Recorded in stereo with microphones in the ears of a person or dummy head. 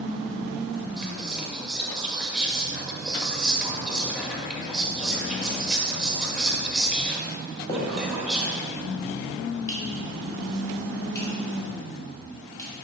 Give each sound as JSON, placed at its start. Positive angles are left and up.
{"t": 1.0, "sound": "whispering", "side_deg": 0, "distance_m": 1.3}
{"t": 7.7, "sound": "a finger snap", "side_deg": 15, "distance_m": 1.6}